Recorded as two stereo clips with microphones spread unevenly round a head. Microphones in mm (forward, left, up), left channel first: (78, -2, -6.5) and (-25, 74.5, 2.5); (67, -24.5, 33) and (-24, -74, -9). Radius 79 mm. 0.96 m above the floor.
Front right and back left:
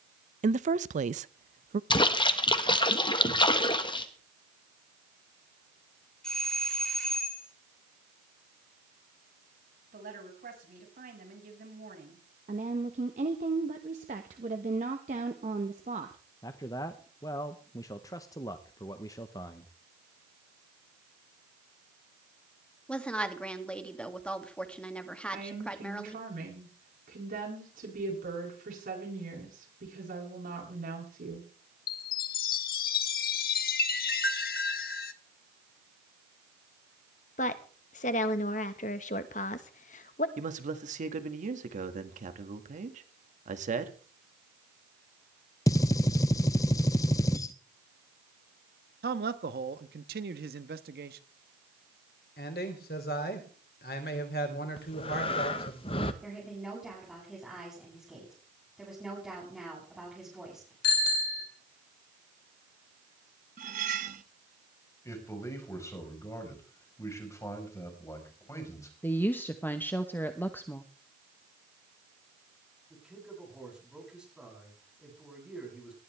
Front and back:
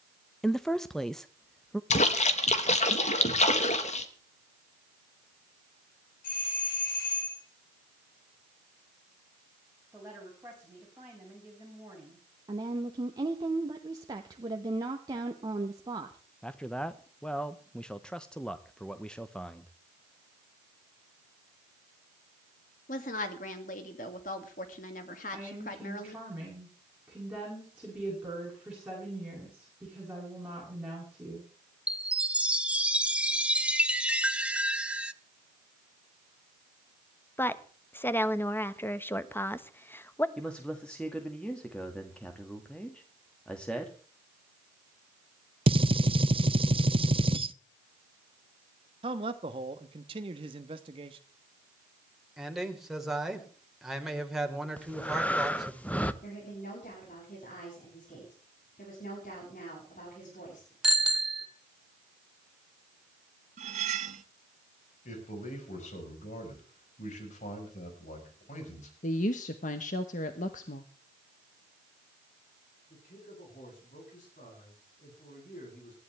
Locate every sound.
0.4 s a woman speaking: 130° left, 0.5 m
1.9 s a splash: 10° left, 1.4 m
6.2 s a doorbell: 45° left, 8.5 m
9.9 s a woman speaking: 135° left, 6.5 m
12.5 s a woman speaking: straight behind, 1.2 m
16.4 s a man speaking: 80° right, 0.9 m
22.9 s a woman speaking: 40° left, 2 m
25.3 s a woman speaking: 130° left, 10 m
31.9 s a chime: 65° right, 0.9 m
37.4 s a woman speaking: 50° right, 1.3 m
40.4 s a man speaking: 120° left, 1.8 m
45.7 s a gunshot: 110° right, 0.6 m
49.0 s a man speaking: 165° left, 1.2 m
52.4 s a man speaking: 65° right, 3 m
54.8 s breathing: 65° right, 1.0 m
56.2 s a woman speaking: 55° left, 9 m
60.8 s a bicycle bell: 70° right, 3 m
63.6 s cutlery clinking: 170° right, 1.0 m
65.0 s a man speaking: 30° left, 4.5 m
69.0 s a woman speaking: 35° left, 1.0 m
72.9 s a man speaking: 60° left, 8.5 m